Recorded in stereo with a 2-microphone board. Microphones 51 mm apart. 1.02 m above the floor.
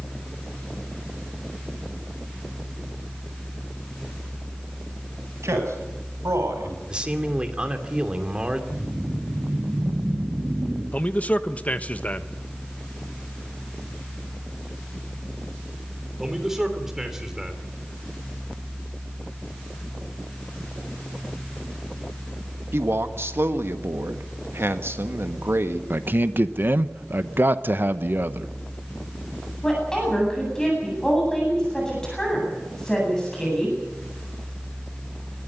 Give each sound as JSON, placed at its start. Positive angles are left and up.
{"t": 5.4, "sound": "a man speaking", "side_deg": -85, "distance_m": 7.5}
{"t": 6.9, "sound": "a man speaking", "side_deg": -20, "distance_m": 2.5}
{"t": 8.7, "sound": "a whoosh", "side_deg": -10, "distance_m": 9.0}
{"t": 10.9, "sound": "a man speaking", "side_deg": 35, "distance_m": 1.2}
{"t": 16.2, "sound": "a man speaking", "side_deg": -10, "distance_m": 3.5}
{"t": 22.7, "sound": "a man speaking", "side_deg": -55, "distance_m": 1.6}
{"t": 25.9, "sound": "a man speaking", "side_deg": -45, "distance_m": 0.9}
{"t": 29.6, "sound": "a woman speaking", "side_deg": 15, "distance_m": 8.5}